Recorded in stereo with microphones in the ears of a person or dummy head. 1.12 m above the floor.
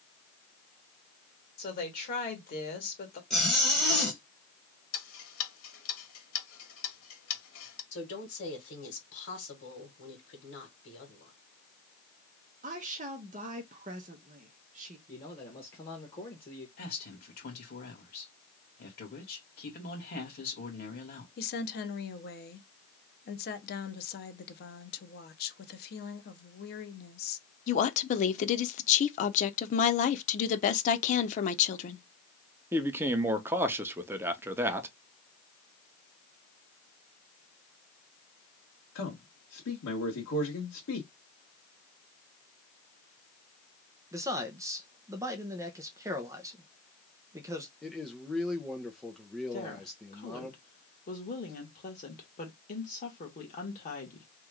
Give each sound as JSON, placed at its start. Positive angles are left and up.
{"t": 1.6, "sound": "a woman speaking", "side_deg": 50, "distance_m": 1.6}
{"t": 3.3, "sound": "a zipper", "side_deg": 5, "distance_m": 1.1}
{"t": 4.9, "sound": "ticking", "side_deg": 75, "distance_m": 1.6}
{"t": 7.9, "sound": "a woman speaking", "side_deg": 65, "distance_m": 1.6}
{"t": 12.6, "sound": "a woman speaking", "side_deg": -35, "distance_m": 0.7}
{"t": 15.1, "sound": "a man speaking", "side_deg": 30, "distance_m": 1.2}
{"t": 16.8, "sound": "a man speaking", "side_deg": 50, "distance_m": 1.8}
{"t": 21.4, "sound": "a woman speaking", "side_deg": 50, "distance_m": 0.7}
{"t": 27.7, "sound": "a woman speaking", "side_deg": 45, "distance_m": 0.7}
{"t": 32.7, "sound": "a man speaking", "side_deg": -15, "distance_m": 0.6}
{"t": 39.0, "sound": "a man speaking", "side_deg": 75, "distance_m": 1.3}
{"t": 44.1, "sound": "a man speaking", "side_deg": -15, "distance_m": 0.5}
{"t": 47.8, "sound": "a man speaking", "side_deg": 0, "distance_m": 0.6}
{"t": 49.5, "sound": "a woman speaking", "side_deg": 40, "distance_m": 1.3}